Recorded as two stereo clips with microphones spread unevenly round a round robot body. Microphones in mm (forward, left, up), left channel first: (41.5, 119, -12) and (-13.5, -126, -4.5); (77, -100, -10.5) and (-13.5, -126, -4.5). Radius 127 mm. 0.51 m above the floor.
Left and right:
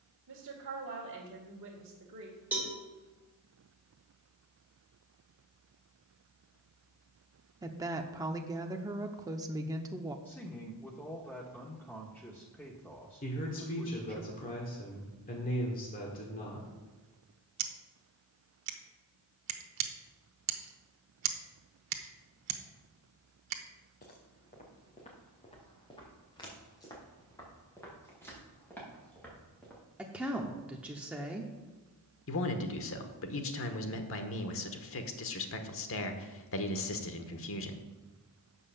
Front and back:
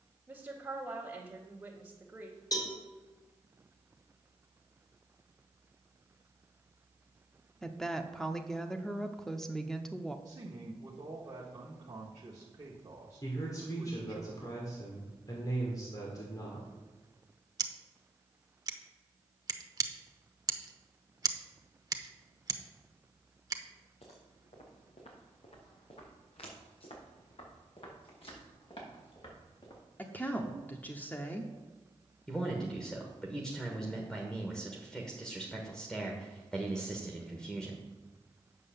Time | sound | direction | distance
0.3 | a woman speaking | 95° right | 1.7 m
2.5 | a cowbell | 20° right | 2 m
7.6 | a woman speaking | 50° right | 0.6 m
10.2 | a man speaking | 150° left | 1.0 m
13.2 | a man speaking | 40° left | 1.7 m
17.6 | scissors | 115° right | 1.0 m
24.0 | footsteps | 20° left | 2.5 m
30.0 | a woman speaking | 20° right | 0.7 m
32.3 | a man speaking | 100° left | 1.0 m